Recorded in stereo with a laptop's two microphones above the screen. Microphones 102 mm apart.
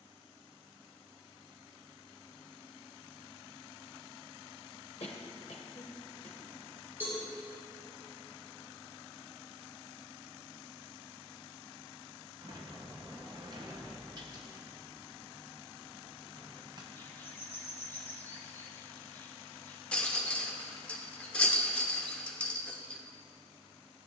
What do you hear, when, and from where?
5.0 s a cough: 55° left (ahead or behind), 0.6 m
7.0 s a cowbell: 20° right (ahead or behind), 2.5 m
12.4 s a sliding door: 40° right (ahead or behind), 0.8 m
17.0 s a bird: 20° left (ahead or behind), 0.6 m
19.9 s a rattle: 10° left (ahead or behind), 0.9 m